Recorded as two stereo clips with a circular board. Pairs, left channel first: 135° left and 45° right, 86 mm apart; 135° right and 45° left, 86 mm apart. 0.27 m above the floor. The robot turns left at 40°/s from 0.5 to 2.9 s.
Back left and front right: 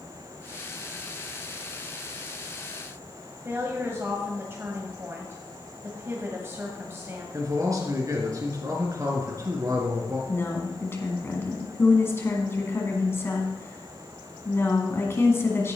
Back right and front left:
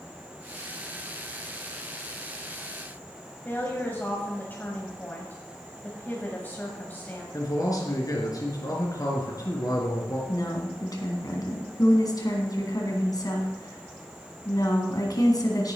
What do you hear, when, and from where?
3.5 s a woman speaking: 85° right, 1.9 m
7.3 s a man speaking: 90° right, 3.5 m
10.3 s a woman speaking: 170° right, 2.5 m